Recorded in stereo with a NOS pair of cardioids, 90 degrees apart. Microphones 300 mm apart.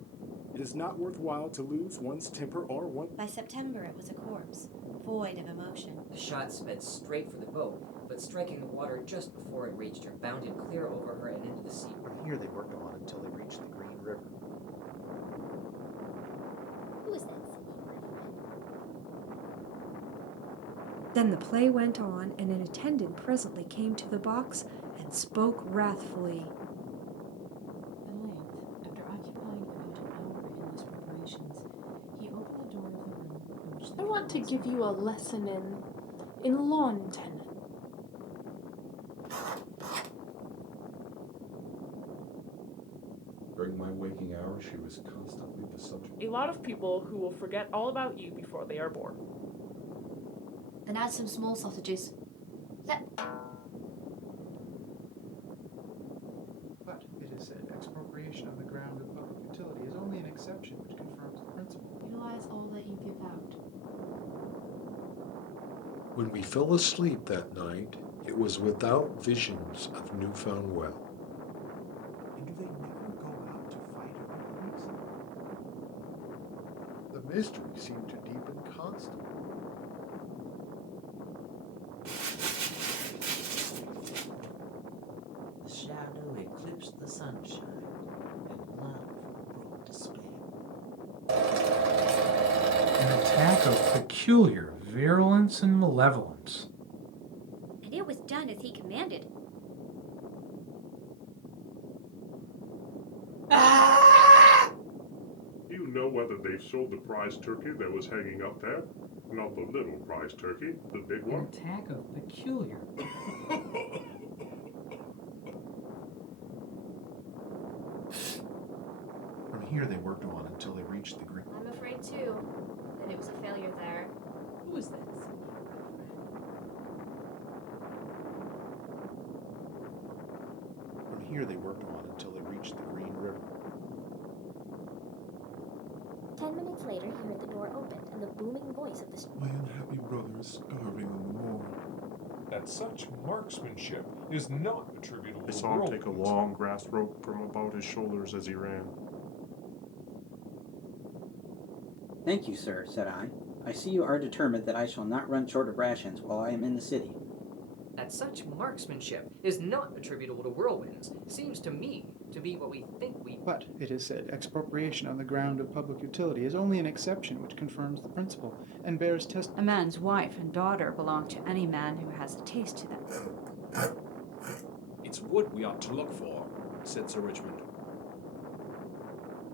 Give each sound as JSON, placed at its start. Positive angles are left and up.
{"t": 0.5, "sound": "a man speaking", "azimuth_deg": 10, "distance_m": 0.6}
{"t": 3.2, "sound": "a woman speaking", "azimuth_deg": -25, "distance_m": 0.9}
{"t": 6.1, "sound": "a man speaking", "azimuth_deg": -60, "distance_m": 1.1}
{"t": 12.1, "sound": "a man speaking", "azimuth_deg": 10, "distance_m": 0.7}
{"t": 17.1, "sound": "a woman speaking", "azimuth_deg": 15, "distance_m": 0.9}
{"t": 21.1, "sound": "a woman speaking", "azimuth_deg": -55, "distance_m": 0.5}
{"t": 28.1, "sound": "a woman speaking", "azimuth_deg": -70, "distance_m": 1.5}
{"t": 34.0, "sound": "a woman speaking", "azimuth_deg": 15, "distance_m": 0.7}
{"t": 39.2, "sound": "writing", "azimuth_deg": -65, "distance_m": 1.2}
{"t": 43.6, "sound": "a man speaking", "azimuth_deg": -65, "distance_m": 1.2}
{"t": 46.2, "sound": "a woman speaking", "azimuth_deg": 5, "distance_m": 0.7}
{"t": 50.9, "sound": "a woman speaking", "azimuth_deg": -60, "distance_m": 1.3}
{"t": 53.2, "sound": "a snare drum", "azimuth_deg": 65, "distance_m": 0.7}
{"t": 56.9, "sound": "a man speaking", "azimuth_deg": -65, "distance_m": 1.4}
{"t": 62.0, "sound": "a woman speaking", "azimuth_deg": -65, "distance_m": 1.4}
{"t": 66.2, "sound": "a man speaking", "azimuth_deg": 55, "distance_m": 0.6}
{"t": 72.4, "sound": "a man speaking", "azimuth_deg": -65, "distance_m": 1.4}
{"t": 77.1, "sound": "a man speaking", "azimuth_deg": 60, "distance_m": 0.7}
{"t": 82.0, "sound": "crumpling", "azimuth_deg": -70, "distance_m": 1.1}
{"t": 85.6, "sound": "a woman speaking", "azimuth_deg": -65, "distance_m": 1.4}
{"t": 91.3, "sound": "a drill", "azimuth_deg": -65, "distance_m": 1.1}
{"t": 93.0, "sound": "a man speaking", "azimuth_deg": -45, "distance_m": 1.0}
{"t": 97.8, "sound": "a woman speaking", "azimuth_deg": -45, "distance_m": 0.7}
{"t": 103.5, "sound": "a scream", "azimuth_deg": -45, "distance_m": 1.1}
{"t": 105.7, "sound": "a man speaking", "azimuth_deg": 35, "distance_m": 0.7}
{"t": 111.3, "sound": "a man speaking", "azimuth_deg": 30, "distance_m": 1.1}
{"t": 113.0, "sound": "a cough", "azimuth_deg": 35, "distance_m": 1.0}
{"t": 118.1, "sound": "tearing paper", "azimuth_deg": -65, "distance_m": 1.3}
{"t": 119.5, "sound": "a man speaking", "azimuth_deg": -70, "distance_m": 1.4}
{"t": 121.5, "sound": "a woman speaking", "azimuth_deg": -65, "distance_m": 1.1}
{"t": 124.7, "sound": "a woman speaking", "azimuth_deg": 60, "distance_m": 0.7}
{"t": 131.1, "sound": "a man speaking", "azimuth_deg": -25, "distance_m": 0.6}
{"t": 136.4, "sound": "a woman speaking", "azimuth_deg": -15, "distance_m": 0.6}
{"t": 139.4, "sound": "a man speaking", "azimuth_deg": -65, "distance_m": 1.4}
{"t": 142.5, "sound": "a man speaking", "azimuth_deg": 25, "distance_m": 1.0}
{"t": 145.5, "sound": "a man speaking", "azimuth_deg": 65, "distance_m": 0.6}
{"t": 152.3, "sound": "a man speaking", "azimuth_deg": 15, "distance_m": 0.6}
{"t": 158.0, "sound": "a man speaking", "azimuth_deg": -55, "distance_m": 0.9}
{"t": 163.5, "sound": "a man speaking", "azimuth_deg": -25, "distance_m": 0.5}
{"t": 169.6, "sound": "a woman speaking", "azimuth_deg": -70, "distance_m": 0.7}
{"t": 173.1, "sound": "sawing", "azimuth_deg": -65, "distance_m": 1.3}
{"t": 175.0, "sound": "a man speaking", "azimuth_deg": 65, "distance_m": 0.7}